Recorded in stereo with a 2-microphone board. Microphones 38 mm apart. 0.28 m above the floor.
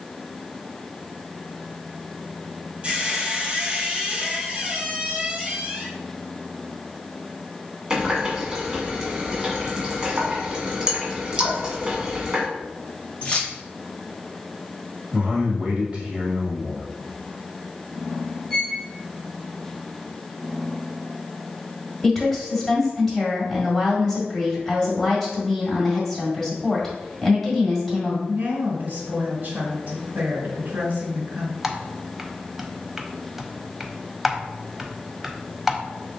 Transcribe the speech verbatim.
Muhammad waited to hear no more. Betwixt suspense and terror and the wildness of grief, I was obliged to lean on the headstone for support, and a giddiness came over me. Now the spoiled child declared, addressing the company.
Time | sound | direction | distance
2.8 | a squeak | 30° right (ahead or behind) | 2 m
7.9 | a running tap | 20° right (ahead or behind) | 1.4 m
13.2 | keys jangling | 30° left (ahead or behind) | 1.5 m
15.1 | a man speaking | 25° right (ahead or behind) | 1.3 m
18.5 | a violin | 15° left (ahead or behind) | 2.0 m
22.0 | a woman speaking | 5° left (ahead or behind) | 1.6 m
28.3 | a woman speaking | 40° right (ahead or behind) | 1.3 m
31.6 | typing on a keyboard | 5° right (ahead or behind) | 0.5 m